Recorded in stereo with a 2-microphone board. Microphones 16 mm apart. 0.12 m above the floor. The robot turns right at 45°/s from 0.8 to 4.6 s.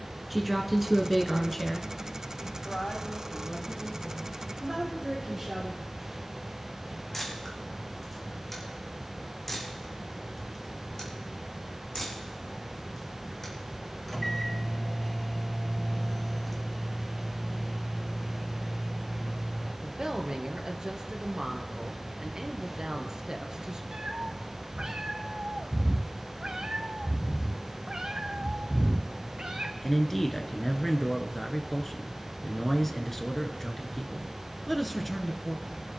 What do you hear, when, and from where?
0.3 s a woman speaking: 10° right, 1.4 m; by 1.9 s 35° left, 1.4 m
2.4 s a woman speaking: 55° left, 4.5 m; by 4.4 s 145° left, 4.5 m
4.6 s a woman speaking: 15° right (ahead or behind), 6 m
7.1 s a camera shutter: 15° left (ahead or behind), 6 m
14.1 s a microwave: 15° left (ahead or behind), 2 m
19.8 s a woman speaking: 45° right (ahead or behind), 2 m
23.9 s a cat meowing: 80° right, 1.4 m
29.8 s a man speaking: 15° left (ahead or behind), 1.5 m
34.7 s a man speaking: 5° left (ahead or behind), 1.6 m